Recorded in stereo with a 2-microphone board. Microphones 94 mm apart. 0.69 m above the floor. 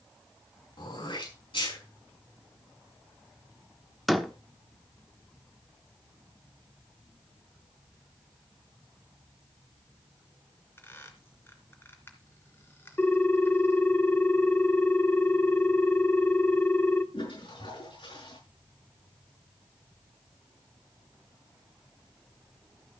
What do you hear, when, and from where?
0.8 s throat clearing: 70° left (ahead or behind), 6 m
4.1 s a door slam: centre (ahead or behind), 0.8 m
10.8 s a squeak: 25° left (ahead or behind), 3 m
13.0 s a ringtone: 20° left (ahead or behind), 0.8 m
17.1 s a toilet flushing: 70° left (ahead or behind), 7 m